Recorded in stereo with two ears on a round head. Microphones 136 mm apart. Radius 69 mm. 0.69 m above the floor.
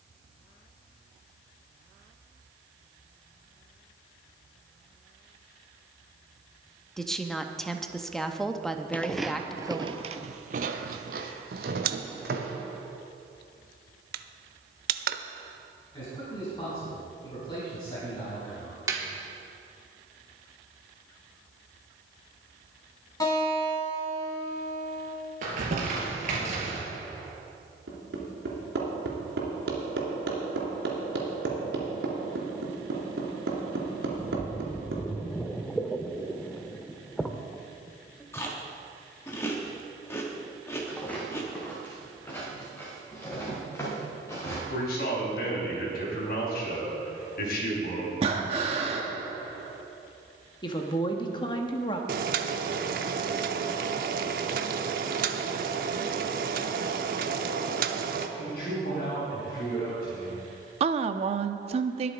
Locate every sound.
7.0 s a woman speaking: 5° left (ahead or behind), 0.7 m
8.9 s footsteps: 10° left (ahead or behind), 0.9 m; by 12.5 s 65° right (ahead or behind), 2.5 m
11.8 s a pop: 60° right (ahead or behind), 0.6 m
15.9 s a man speaking: 30° left (ahead or behind), 5 m
18.9 s a snare drum: 20° right (ahead or behind), 1.5 m
23.2 s a guitar: 25° left (ahead or behind), 5 m
25.4 s crumpling: 50° right (ahead or behind), 4 m
27.9 s hammering: 75° right (ahead or behind), 3.5 m
34.1 s a splash: 5° left (ahead or behind), 0.6 m
38.3 s chewing: 15° left (ahead or behind), 1.4 m
40.9 s footsteps: 10° left (ahead or behind), 2.5 m; by 44.6 s 20° left (ahead or behind), 6 m
44.7 s a man speaking: 70° left (ahead or behind), 4 m
48.2 s breathing: 40° right (ahead or behind), 1.4 m
50.6 s a woman speaking: 30° left (ahead or behind), 1.1 m
52.1 s boiling: 60° right (ahead or behind), 0.8 m
58.4 s a man speaking: 70° left (ahead or behind), 4.5 m
60.8 s a woman speaking: 40° right (ahead or behind), 0.7 m